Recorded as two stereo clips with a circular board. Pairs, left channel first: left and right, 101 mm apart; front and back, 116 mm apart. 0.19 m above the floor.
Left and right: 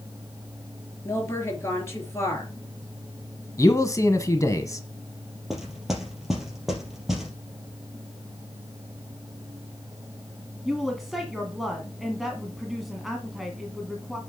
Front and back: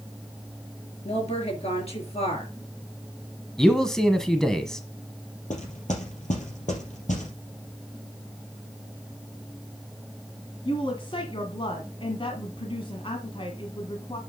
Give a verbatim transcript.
Milburn had gone too far. You will see in a few days. You will excite your blood, and that would produce an appetite it would require.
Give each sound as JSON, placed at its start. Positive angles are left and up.
{"t": 1.1, "sound": "a woman speaking", "azimuth_deg": 25, "distance_m": 4.0}
{"t": 3.6, "sound": "a man speaking", "azimuth_deg": 80, "distance_m": 1.1}
{"t": 5.5, "sound": "knocking", "azimuth_deg": -5, "distance_m": 3.0}
{"t": 10.7, "sound": "a woman speaking", "azimuth_deg": 0, "distance_m": 1.4}